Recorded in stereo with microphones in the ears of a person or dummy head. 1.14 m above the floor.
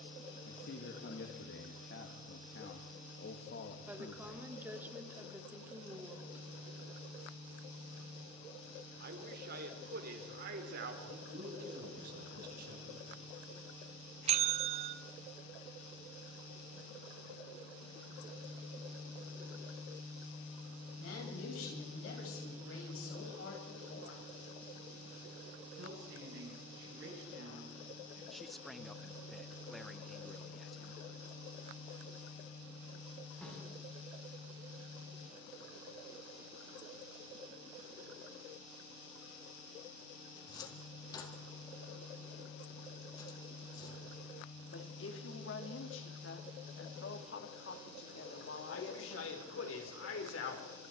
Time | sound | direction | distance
0.5 | a man speaking | 60° left (ahead or behind) | 2 m
3.9 | a woman speaking | 10° right (ahead or behind) | 2.5 m
9.0 | a man speaking | 55° right (ahead or behind) | 3 m
11.1 | a man speaking | 60° right (ahead or behind) | 9.5 m
14.3 | a bell | 40° right (ahead or behind) | 1.5 m
21.0 | a woman speaking | 85° left | 7 m
25.8 | a woman speaking | 75° right (ahead or behind) | 9 m
28.3 | a man speaking | centre (ahead or behind) | 0.6 m
33.4 | a snare drum | 10° left (ahead or behind) | 8 m
40.4 | a cupboard door | 25° left (ahead or behind) | 3 m
44.7 | a woman speaking | 70° left (ahead or behind) | 3 m
48.7 | a man speaking | 80° left | 4.5 m